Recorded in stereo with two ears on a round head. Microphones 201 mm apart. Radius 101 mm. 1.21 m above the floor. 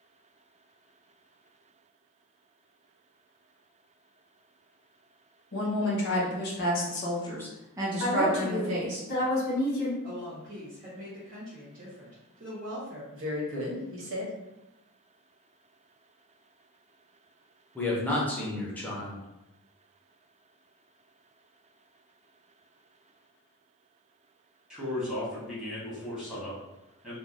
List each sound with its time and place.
5.5 s a woman speaking: 60° left (ahead or behind), 1.4 m; by 9.0 s 60° right (ahead or behind), 0.9 m
8.0 s a woman speaking: 40° left (ahead or behind), 1.1 m
10.0 s a woman speaking: 40° right (ahead or behind), 1.0 m
13.1 s a woman speaking: 60° right (ahead or behind), 0.9 m
17.8 s a man speaking: 5° left (ahead or behind), 0.7 m
24.7 s a man speaking: 5° right (ahead or behind), 1.2 m